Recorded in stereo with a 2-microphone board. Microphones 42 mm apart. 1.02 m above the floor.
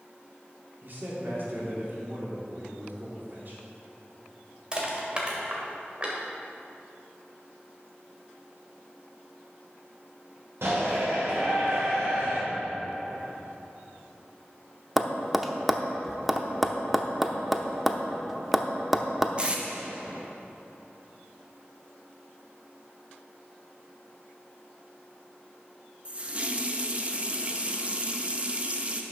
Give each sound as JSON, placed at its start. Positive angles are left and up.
{"t": 0.8, "sound": "a man speaking", "side_deg": -50, "distance_m": 2.5}
{"t": 4.7, "sound": "crushing", "side_deg": -25, "distance_m": 2.0}
{"t": 10.6, "sound": "a shout", "side_deg": -75, "distance_m": 3.5}
{"t": 15.0, "sound": "tapping", "side_deg": -5, "distance_m": 0.6}
{"t": 19.4, "sound": "tape being pulled", "side_deg": -25, "distance_m": 1.0}
{"t": 26.1, "sound": "a running tap", "side_deg": -30, "distance_m": 0.7}